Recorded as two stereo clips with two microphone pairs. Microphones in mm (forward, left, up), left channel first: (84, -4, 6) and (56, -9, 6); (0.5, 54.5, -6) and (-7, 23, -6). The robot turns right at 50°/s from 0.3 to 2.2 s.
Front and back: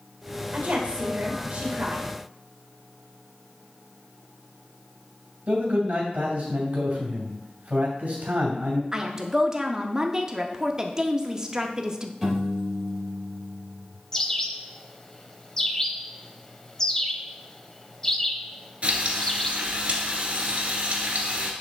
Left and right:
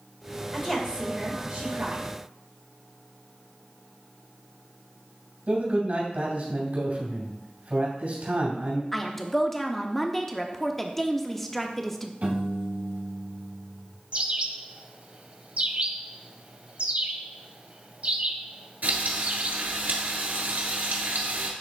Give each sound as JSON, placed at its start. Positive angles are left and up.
{"t": 0.5, "sound": "a woman speaking", "azimuth_deg": 165, "distance_m": 1.9}
{"t": 5.5, "sound": "a man speaking", "azimuth_deg": -130, "distance_m": 2.5}
{"t": 8.9, "sound": "a woman speaking", "azimuth_deg": 145, "distance_m": 0.7}
{"t": 12.2, "sound": "a piano", "azimuth_deg": -90, "distance_m": 3.0}
{"t": 14.1, "sound": "a bird", "azimuth_deg": -55, "distance_m": 0.8}
{"t": 18.8, "sound": "frying", "azimuth_deg": -120, "distance_m": 1.4}